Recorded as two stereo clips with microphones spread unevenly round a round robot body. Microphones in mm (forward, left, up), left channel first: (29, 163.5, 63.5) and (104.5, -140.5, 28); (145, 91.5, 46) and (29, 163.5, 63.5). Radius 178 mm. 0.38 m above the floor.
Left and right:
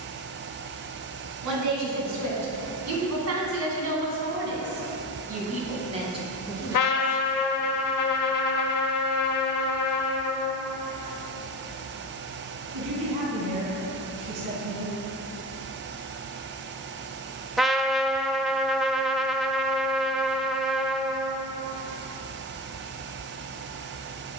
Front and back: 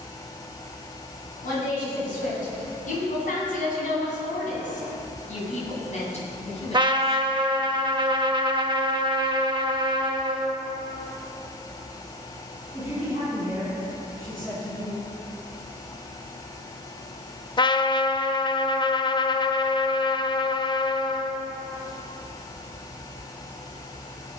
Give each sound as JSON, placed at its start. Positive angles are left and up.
{"t": 1.4, "sound": "a woman speaking", "azimuth_deg": -55, "distance_m": 4.0}
{"t": 6.7, "sound": "a trumpet", "azimuth_deg": 90, "distance_m": 1.0}
{"t": 12.7, "sound": "a man speaking", "azimuth_deg": -90, "distance_m": 3.5}
{"t": 17.6, "sound": "a trumpet", "azimuth_deg": 10, "distance_m": 0.8}